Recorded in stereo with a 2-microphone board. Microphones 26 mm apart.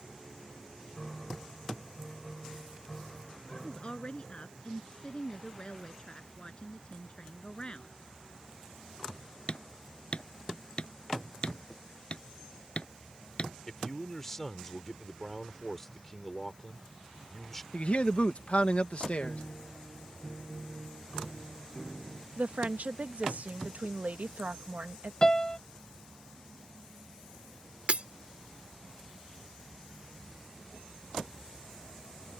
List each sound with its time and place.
0.9 s a piano: 10° left (ahead or behind)
3.5 s a woman speaking: 40° left (ahead or behind)
9.5 s hammering: 40° left (ahead or behind)
13.7 s a man speaking: 15° left (ahead or behind)
17.7 s a man speaking: 50° left (ahead or behind)
19.2 s a piano: 50° left (ahead or behind)
22.4 s a woman speaking: 85° right
25.2 s a piano: 25° left (ahead or behind)
27.9 s breaking glass: 55° right (ahead or behind)